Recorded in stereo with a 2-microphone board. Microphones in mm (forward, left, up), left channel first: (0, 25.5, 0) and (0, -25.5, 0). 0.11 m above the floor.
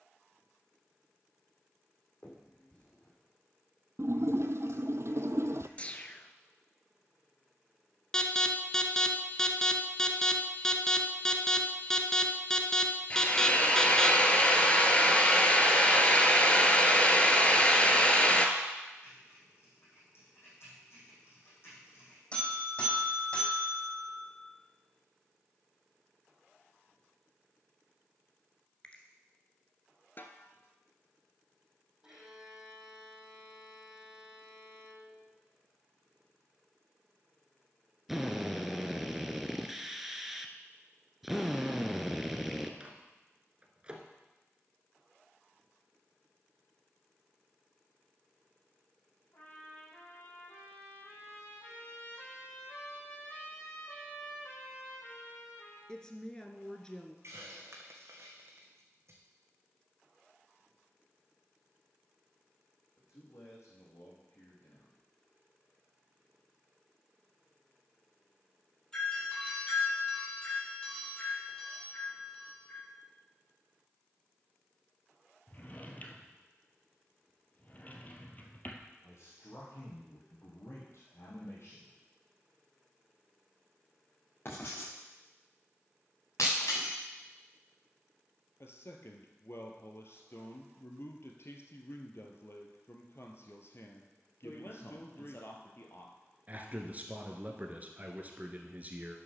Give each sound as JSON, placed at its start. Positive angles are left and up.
{"t": 2.2, "sound": "a finger snap", "side_deg": 20, "distance_m": 5.5}
{"t": 4.0, "sound": "a splash", "side_deg": -65, "distance_m": 0.6}
{"t": 5.8, "sound": "a whoosh", "side_deg": 25, "distance_m": 0.6}
{"t": 8.1, "sound": "an alarm", "side_deg": 10, "distance_m": 1.1}
{"t": 13.1, "sound": "a drill", "side_deg": 25, "distance_m": 1.2}
{"t": 19.0, "sound": "typing on a keyboard", "side_deg": 50, "distance_m": 6.0}
{"t": 22.3, "sound": "a buzzer", "side_deg": 20, "distance_m": 6.0}
{"t": 28.8, "sound": "a finger snap", "side_deg": 20, "distance_m": 1.4}
{"t": 30.2, "sound": "a snare drum", "side_deg": 40, "distance_m": 0.9}
{"t": 32.0, "sound": "a violin", "side_deg": -15, "distance_m": 5.0}
{"t": 38.1, "sound": "a drill", "side_deg": -5, "distance_m": 0.9}
{"t": 42.8, "sound": "a microwave", "side_deg": -20, "distance_m": 1.3}
{"t": 49.3, "sound": "a trumpet", "side_deg": 55, "distance_m": 4.5}
{"t": 55.9, "sound": "a woman speaking", "side_deg": 15, "distance_m": 1.3}
{"t": 57.2, "sound": "a hiss", "side_deg": -65, "distance_m": 2.0}
{"t": 63.0, "sound": "a man speaking", "side_deg": 65, "distance_m": 5.5}
{"t": 68.9, "sound": "a doorbell", "side_deg": 15, "distance_m": 4.5}
{"t": 75.5, "sound": "a drawer", "side_deg": 30, "distance_m": 1.5}
{"t": 79.0, "sound": "a man speaking", "side_deg": 65, "distance_m": 3.5}
{"t": 84.5, "sound": "writing", "side_deg": 45, "distance_m": 5.5}
{"t": 86.4, "sound": "breaking glass", "side_deg": 75, "distance_m": 5.5}
{"t": 88.6, "sound": "a man speaking", "side_deg": 55, "distance_m": 1.9}
{"t": 94.4, "sound": "a man speaking", "side_deg": 55, "distance_m": 2.0}
{"t": 96.5, "sound": "a man speaking", "side_deg": -35, "distance_m": 1.5}